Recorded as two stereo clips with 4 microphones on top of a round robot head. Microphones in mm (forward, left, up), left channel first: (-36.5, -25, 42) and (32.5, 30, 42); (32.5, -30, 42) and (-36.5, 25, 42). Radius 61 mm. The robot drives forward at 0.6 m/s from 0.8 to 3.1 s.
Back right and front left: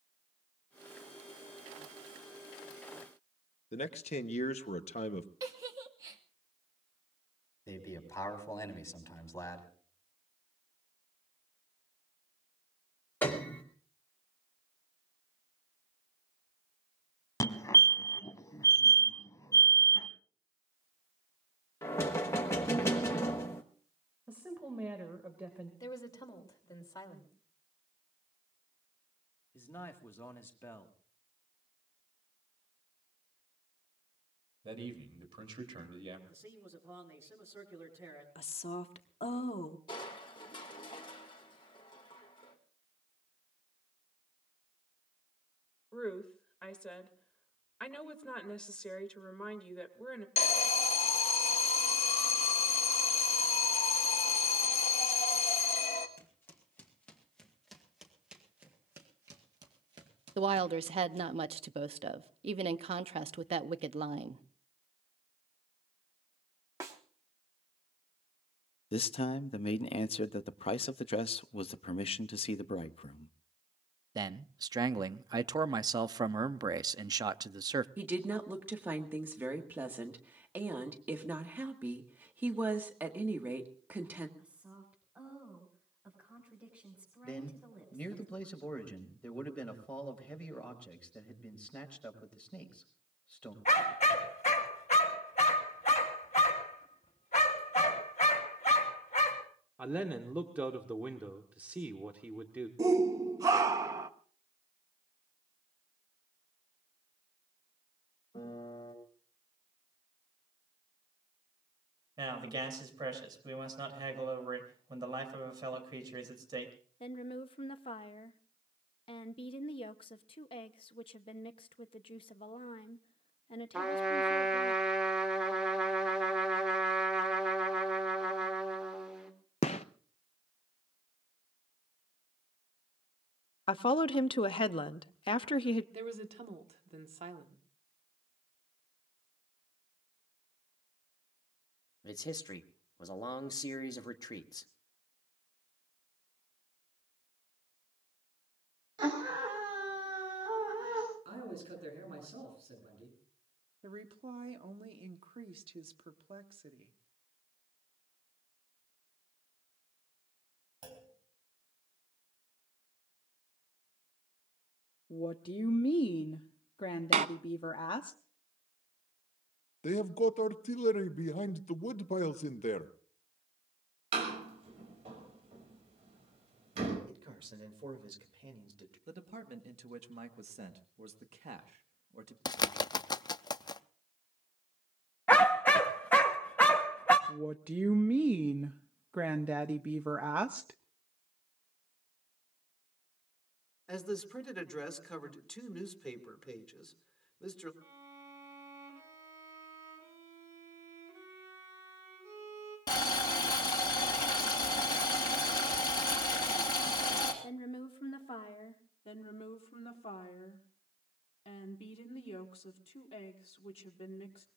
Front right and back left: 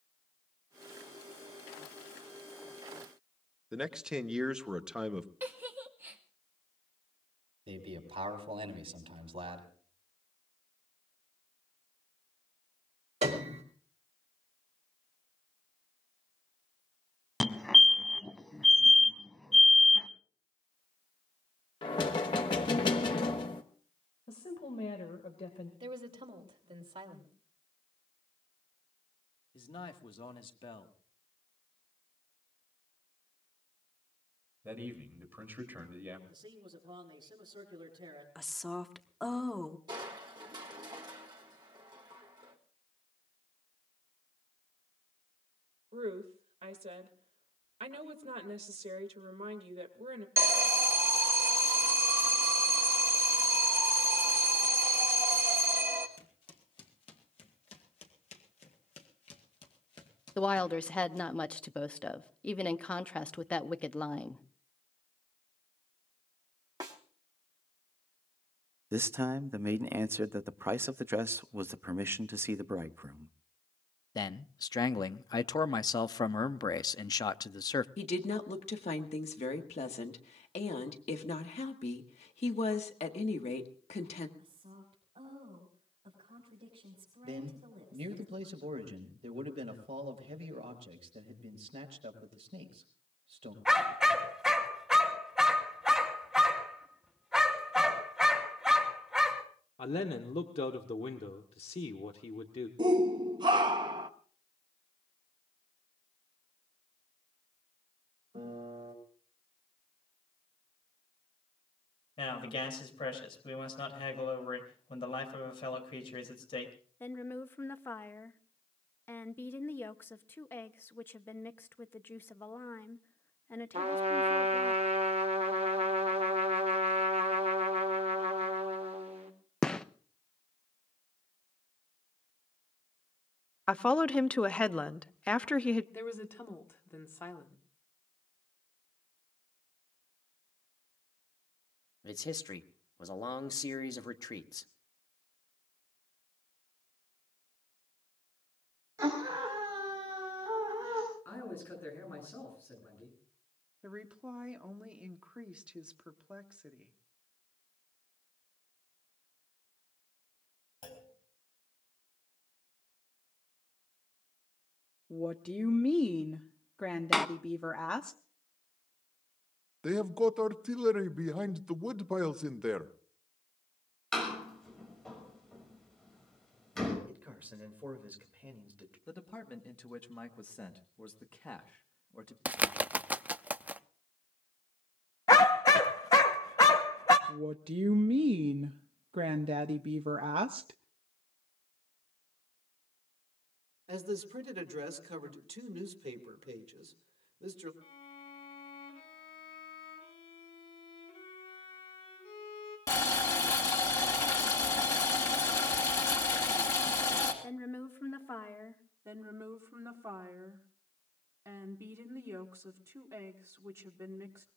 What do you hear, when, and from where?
3.7 s a man speaking: 140° right, 0.9 m
5.4 s a giggle: 80° left, 1.0 m
7.7 s a man speaking: 155° left, 4.5 m
13.2 s a piano: 145° left, 2.5 m
17.4 s a fire alarm: 125° right, 1.1 m
21.8 s knocking: 80° right, 1.2 m
24.3 s a woman speaking: 35° right, 2 m
25.8 s a woman speaking: 165° left, 3 m
29.5 s a man speaking: 75° right, 1.8 m
34.6 s a man speaking: 70° left, 3 m
36.3 s a man speaking: 100° left, 6 m
38.4 s a woman speaking: 130° right, 1.3 m
39.9 s crushing: straight behind, 1.7 m
45.9 s a woman speaking: 140° left, 2.5 m
50.4 s an alarm: 155° right, 1.3 m
56.2 s footsteps: 80° right, 2.5 m; by 61.3 s 15° left, 2.5 m
60.4 s a woman speaking: 35° left, 0.7 m
66.8 s a snare drum: 90° left, 1.3 m
68.9 s a man speaking: 155° right, 0.6 m
74.2 s a man speaking: straight ahead, 0.6 m
78.0 s a woman speaking: 35° right, 1.7 m
84.4 s a woman speaking: 110° left, 5.5 m
87.2 s a man speaking: 140° left, 5 m
93.7 s a dog barking: 135° right, 2.5 m
99.8 s a man speaking: 35° right, 1.3 m
102.8 s a shout: 95° left, 1.0 m
108.3 s a piano: 170° left, 3.5 m
112.2 s a man speaking: 10° right, 3.5 m
117.0 s a woman speaking: 110° right, 0.9 m
123.7 s a trumpet: 120° left, 1.5 m
129.6 s a gunshot: 120° right, 0.5 m
133.7 s a woman speaking: 115° right, 0.7 m
135.9 s a woman speaking: 25° left, 1.5 m
142.0 s a man speaking: 90° right, 1.0 m
149.0 s a scream: 80° left, 4.5 m
151.2 s a man speaking: 30° left, 9.5 m
153.8 s a woman speaking: 60° left, 1.2 m
160.8 s a clunk: straight ahead, 4 m
165.1 s a woman speaking: 120° right, 0.7 m
167.1 s a door slam: 50° left, 0.5 m
169.8 s a man speaking: 140° right, 0.7 m
174.1 s a door slam: 45° left, 6 m
177.1 s a man speaking: 65° left, 2.5 m
179.1 s a man speaking: 35° left, 1.3 m
182.4 s a bird: 155° right, 0.5 m
185.3 s a dog barking: 75° right, 0.9 m
187.3 s a woman speaking: 110° left, 0.5 m
193.9 s a man speaking: 135° left, 2.5 m
197.8 s a violin: 20° right, 6 m
202.9 s boiling: 95° right, 2.5 m
207.4 s a woman speaking: 105° right, 2 m
209.1 s a woman speaking: 160° right, 1.6 m